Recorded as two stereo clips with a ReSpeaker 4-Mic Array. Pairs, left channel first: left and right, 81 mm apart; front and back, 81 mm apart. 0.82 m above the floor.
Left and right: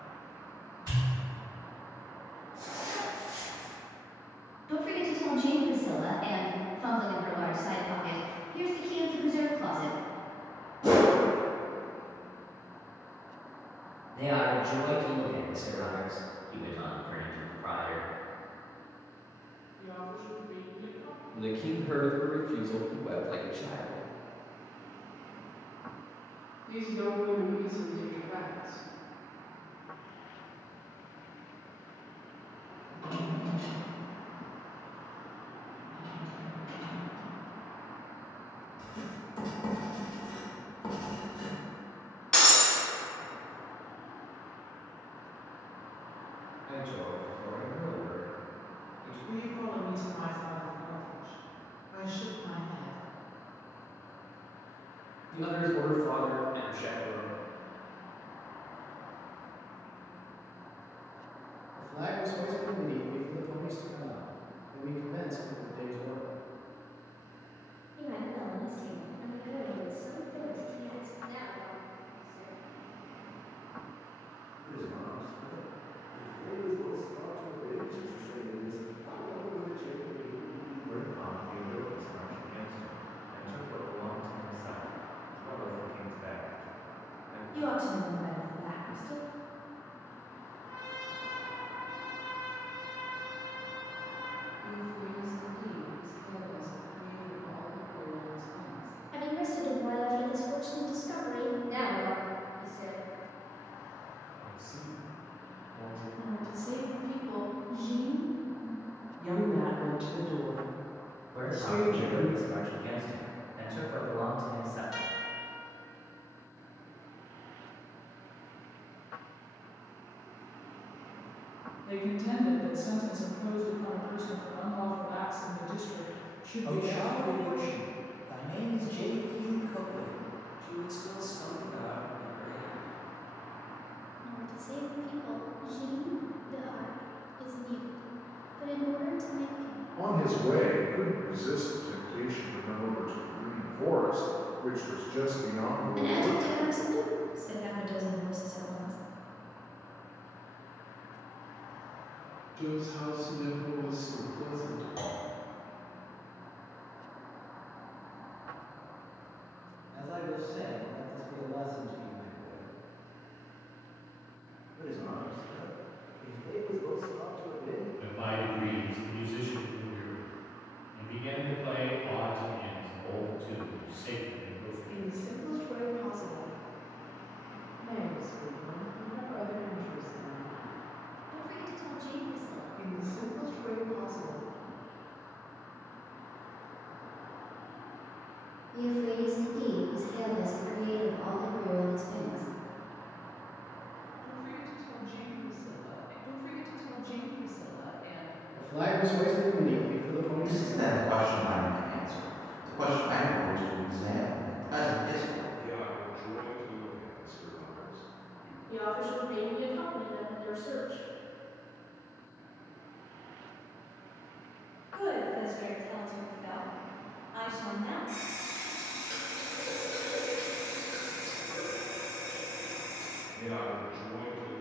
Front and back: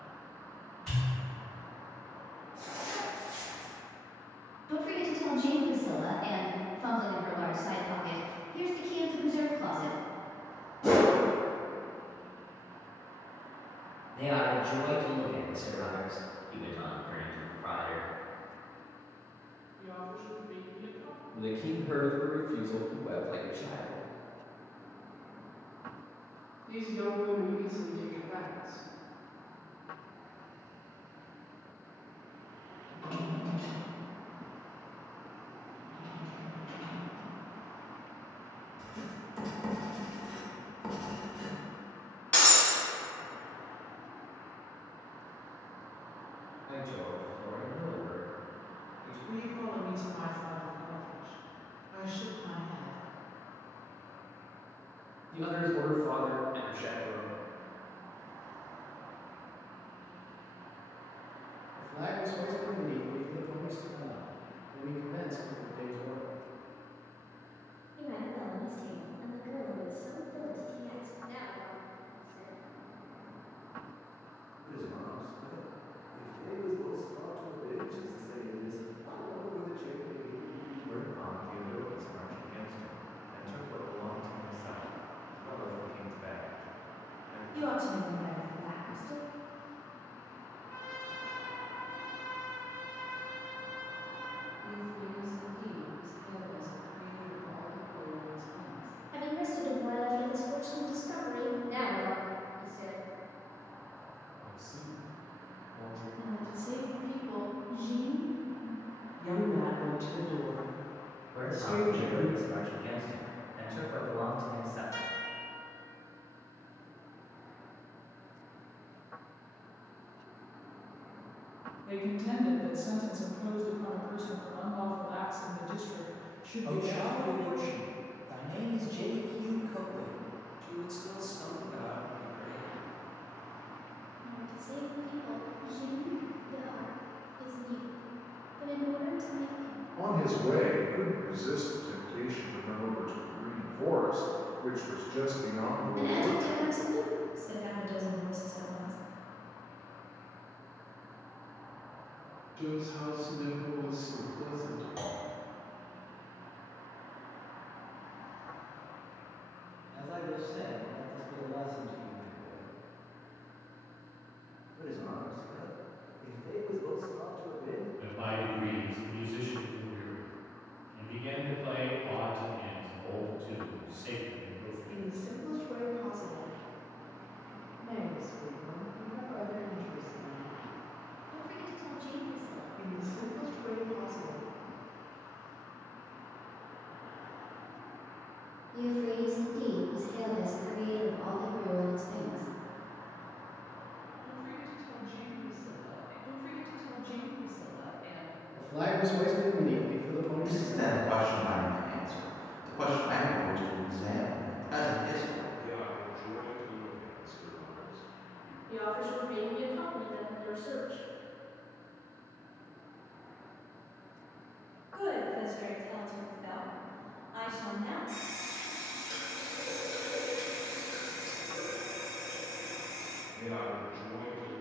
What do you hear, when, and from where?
0.9 s a pop: 85° right, 1.6 m
2.5 s a zipper: 110° right, 1.8 m
4.7 s a woman speaking: 10° right, 1.1 m
10.8 s a whoosh: 85° right, 1.4 m
14.2 s a man speaking: 75° right, 1.3 m
19.8 s a woman speaking: 80° left, 0.7 m
21.3 s a man speaking: 10° left, 0.5 m
26.7 s a woman speaking: 120° right, 1.6 m
32.9 s a drawer: 80° right, 1.1 m
38.8 s writing: 95° left, 0.6 m
42.3 s breaking glass: 30° left, 0.7 m
46.7 s a man speaking: 20° right, 1.2 m
49.3 s a woman speaking: 105° left, 0.5 m
55.3 s a man speaking: 120° left, 0.7 m
61.8 s a man speaking: 130° right, 0.6 m
68.0 s a woman speaking: 45° right, 0.6 m
71.2 s a woman speaking: 70° right, 0.6 m
74.6 s a man speaking: 80° right, 1.1 m
80.9 s a man speaking: 75° right, 0.5 m
87.5 s a woman speaking: 145° right, 0.7 m
90.7 s a trumpet: 40° left, 0.9 m
94.6 s a woman speaking: 130° right, 1.5 m
99.1 s a woman speaking: 175° left, 0.8 m
101.7 s a woman speaking: 125° right, 0.7 m
104.4 s a man speaking: 75° right, 1.0 m
106.2 s a woman speaking: 60° right, 0.7 m
109.2 s a woman speaking: 25° right, 0.6 m
111.3 s a man speaking: 85° right, 1.9 m
114.9 s a guitar: 5° right, 0.9 m
121.8 s a woman speaking: 100° left, 1.0 m
126.6 s a man speaking: 150° left, 0.6 m
130.6 s a man speaking: 80° left, 0.6 m
134.2 s a woman speaking: 175° left, 0.6 m
140.0 s a man speaking: 85° right, 1.5 m
146.0 s a woman speaking: 165° right, 0.6 m
152.6 s a woman speaking: 125° right, 1.2 m
155.0 s a clunk: 80° left, 0.6 m
159.9 s a man speaking: 120° right, 0.6 m
164.8 s a man speaking: 50° right, 0.8 m
168.0 s a man speaking: 125° left, 1.1 m
174.9 s a woman speaking: 85° right, 1.4 m
177.8 s a woman speaking: 90° right, 1.4 m
181.3 s a woman speaking: 115° right, 0.6 m
182.8 s a woman speaking: 80° right, 0.7 m
188.7 s a woman speaking: 75° right, 1.9 m
194.2 s a woman speaking: 50° right, 1.1 m
196.2 s a woman speaking: 55° left, 0.5 m
198.6 s a man speaking: 115° right, 0.6 m
200.4 s a man speaking: 85° right, 0.7 m
205.6 s a man speaking: 35° left, 0.8 m
208.7 s a woman speaking: 60° left, 0.9 m
214.9 s a woman speaking: 135° right, 1.2 m
218.1 s a running tap: 25° left, 1.0 m
223.3 s a man speaking: 30° right, 0.6 m